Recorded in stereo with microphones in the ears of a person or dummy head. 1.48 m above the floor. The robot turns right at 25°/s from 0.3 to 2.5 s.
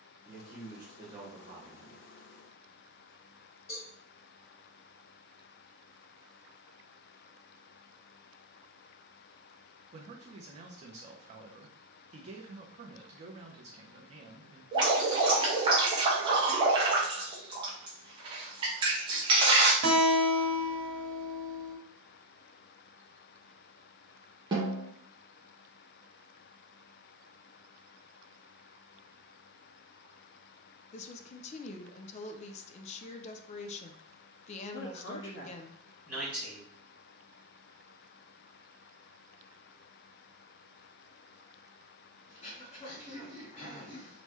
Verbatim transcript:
The accused is on the property. When Hercules announced himself, however, he gave him a permit to go around his kingdom and... This was continued until at least in sheer desperation, the animal started again. nineteen.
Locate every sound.
0.2 s a man speaking: 170° right, 1.6 m; by 2.1 s 125° right, 1.6 m
3.7 s a cowbell: 30° left (ahead or behind), 1.7 m
9.9 s a man speaking: 40° right (ahead or behind), 0.8 m
14.7 s dripping: 35° right (ahead or behind), 1.1 m
19.8 s a guitar: 70° right (ahead or behind), 1.7 m
24.5 s a snare drum: 30° right (ahead or behind), 1.2 m
30.9 s a woman speaking: 45° left (ahead or behind), 0.6 m
34.7 s a woman speaking: 80° left, 1.5 m
36.1 s a man speaking: 5° right (ahead or behind), 2.5 m
42.3 s throat clearing: 30° left (ahead or behind), 1.5 m